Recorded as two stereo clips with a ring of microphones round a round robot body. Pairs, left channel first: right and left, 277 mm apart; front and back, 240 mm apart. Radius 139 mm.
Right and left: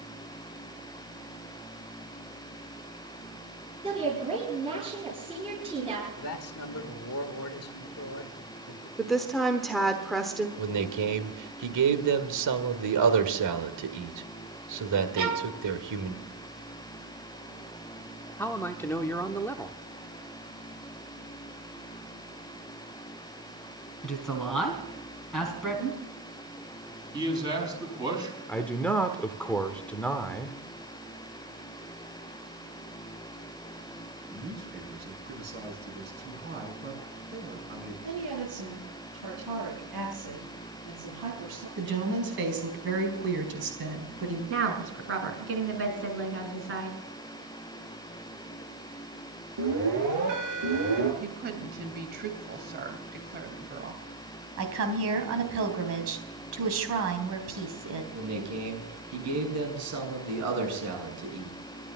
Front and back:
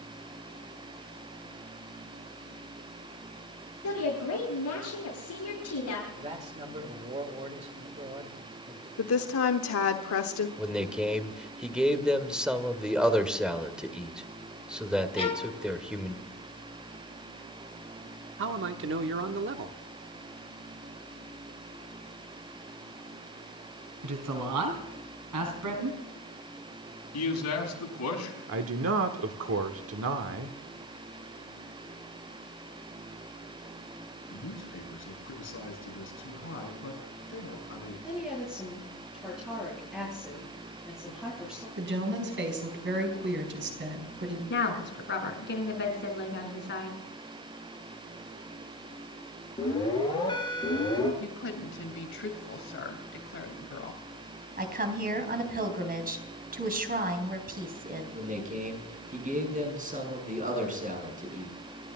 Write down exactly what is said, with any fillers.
You'll be a great gnashing of senior Tina. That's not what war orders for. But this time Tad Preston. When they came, he gave them some of the other salad to eat, so that they took their human... How am I to know you're on the level? It's alive? asked Breton. He has asked the push. I do not, of course, deny. Newspapers have criticized it as too high, but then I... They added some tartaric acid and some hypersalt. The gentleman's face looked very queer just then, but he... Now, Robert, getting the bedstead leg out of his eye. You couldn't and be truthful, sir, declared the girl. I come here on a pilgrimage to a shrine where peace is. When they came, he gave them some of the other salad to eat.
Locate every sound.
3.8 s a woman speaking: 20° left, 8.5 m
6.2 s a man speaking: 115° right, 1.9 m
9.0 s a woman speaking: straight ahead, 1.2 m
10.6 s a man speaking: 95° left, 1.9 m
15.2 s a violin: 65° left, 2.5 m
18.4 s a man speaking: 170° right, 0.9 m
24.0 s a man speaking: straight behind, 4 m
27.1 s a man speaking: 15° left, 5.5 m
28.5 s a man speaking: 175° right, 1.2 m
34.3 s a man speaking: 35° left, 6.5 m
38.0 s a woman speaking: 90° left, 9 m
41.8 s a woman speaking: 140° left, 5 m
44.5 s a woman speaking: 40° left, 5 m
49.6 s an alarm: 70° left, 6.5 m
51.2 s a woman speaking: 35° left, 2.5 m
54.6 s a woman speaking: 130° left, 3.5 m
58.1 s a man speaking: 125° left, 6 m